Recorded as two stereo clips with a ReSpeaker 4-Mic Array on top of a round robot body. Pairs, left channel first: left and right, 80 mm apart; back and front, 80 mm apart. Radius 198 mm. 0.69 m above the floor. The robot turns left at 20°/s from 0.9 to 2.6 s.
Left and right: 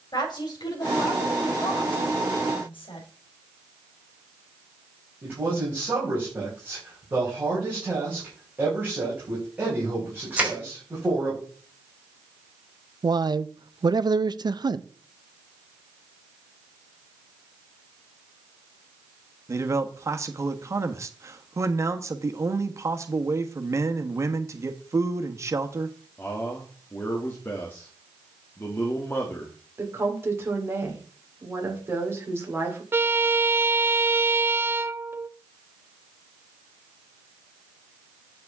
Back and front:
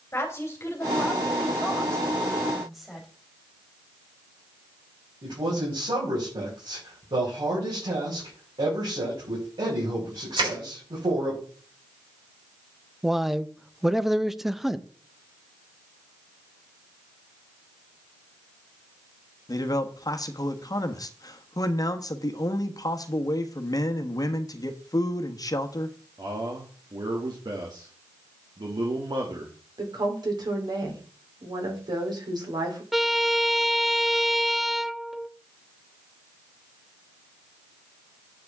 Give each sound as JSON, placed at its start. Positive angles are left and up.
{"t": 0.1, "sound": "a woman speaking", "azimuth_deg": 120, "distance_m": 3.5}
{"t": 5.2, "sound": "a man speaking", "azimuth_deg": -25, "distance_m": 5.5}
{"t": 10.4, "sound": "crushing", "azimuth_deg": -20, "distance_m": 5.0}
{"t": 13.0, "sound": "a man speaking", "azimuth_deg": -85, "distance_m": 0.9}
{"t": 19.5, "sound": "a man speaking", "azimuth_deg": -145, "distance_m": 1.3}
{"t": 26.2, "sound": "a man speaking", "azimuth_deg": 25, "distance_m": 2.5}
{"t": 29.8, "sound": "a woman speaking", "azimuth_deg": -30, "distance_m": 3.0}
{"t": 32.9, "sound": "a violin", "azimuth_deg": -85, "distance_m": 0.8}